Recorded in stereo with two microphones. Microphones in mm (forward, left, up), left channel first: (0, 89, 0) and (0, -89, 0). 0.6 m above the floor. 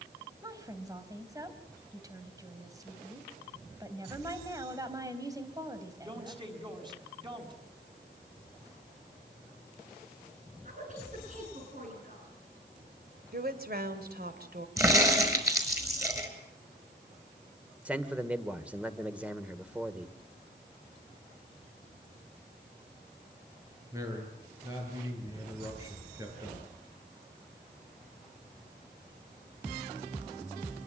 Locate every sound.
0.4 s a woman speaking: 20° right (ahead or behind), 4 m
6.0 s a man speaking: 25° right (ahead or behind), 6 m
10.7 s a woman speaking: 45° right (ahead or behind), 7.5 m
13.3 s a woman speaking: 60° right (ahead or behind), 3 m
14.8 s a crack: 15° right (ahead or behind), 5 m
17.9 s a man speaking: 5° right (ahead or behind), 1.8 m
23.9 s a man speaking: 20° right (ahead or behind), 9 m